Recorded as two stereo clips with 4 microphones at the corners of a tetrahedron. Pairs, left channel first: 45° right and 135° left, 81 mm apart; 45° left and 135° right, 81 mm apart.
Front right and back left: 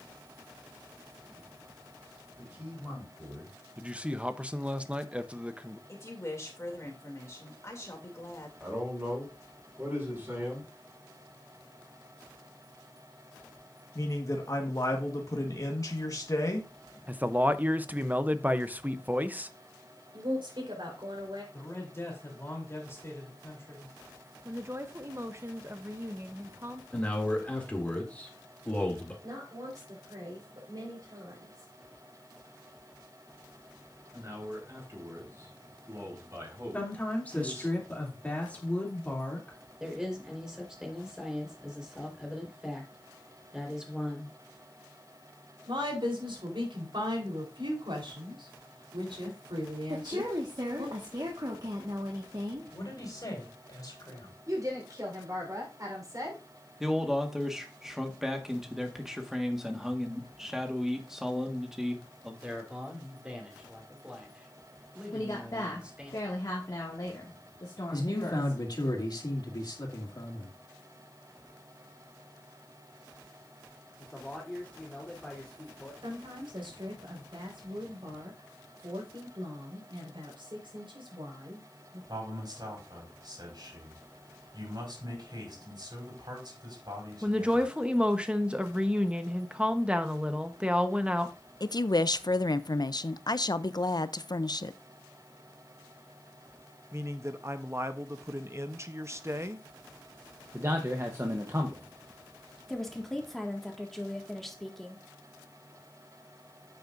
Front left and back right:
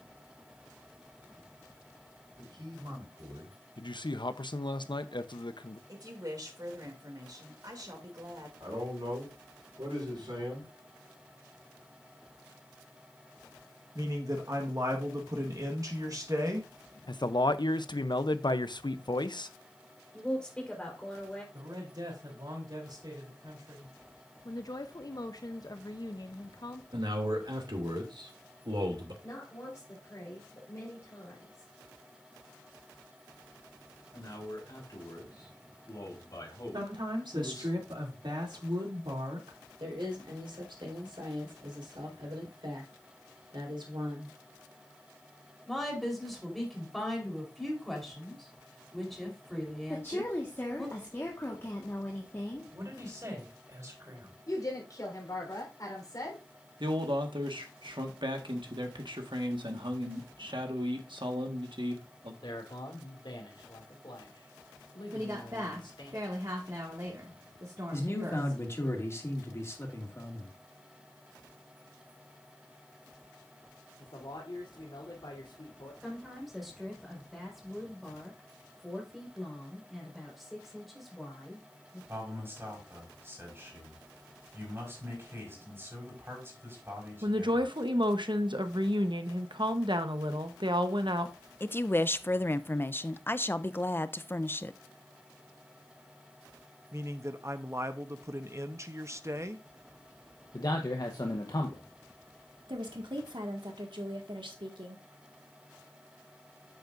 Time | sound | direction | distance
2.4 | a man speaking | 160° right | 6 m
3.8 | a man speaking | 60° left | 0.8 m
5.9 | a woman speaking | 100° right | 2.5 m
8.6 | a man speaking | 165° right | 5.5 m
13.9 | a man speaking | 90° right | 1.5 m
17.1 | a man speaking | 65° left | 0.7 m
20.1 | a woman speaking | 125° left | 4 m
21.5 | a man speaking | 105° right | 3.5 m
24.4 | a woman speaking | 80° left | 0.8 m
26.9 | a man speaking | 120° right | 2.5 m
29.2 | a woman speaking | 100° left | 4 m
34.1 | a man speaking | 85° left | 4 m
36.7 | a woman speaking | 115° right | 3 m
39.8 | a woman speaking | 145° right | 4 m
45.7 | a woman speaking | 130° left | 4 m
49.9 | a woman speaking | 105° left | 1.6 m
52.7 | a man speaking | 85° right | 4.5 m
54.5 | a woman speaking | 85° left | 4 m
56.8 | a man speaking | 140° right | 1.5 m
62.4 | a man speaking | 60° left | 2.5 m
65.1 | a woman speaking | 85° right | 1.9 m
67.9 | a man speaking | 10° right | 2 m
74.0 | a man speaking | 30° left | 3.5 m
76.0 | a woman speaking | 135° left | 4.5 m
82.1 | a man speaking | 165° left | 5 m
87.2 | a woman speaking | 150° right | 1.0 m
91.6 | a woman speaking | 15° right | 0.5 m
96.9 | a man speaking | straight behind | 0.8 m
100.5 | a man speaking | 80° left | 1.0 m
102.7 | a woman speaking | 135° right | 1.8 m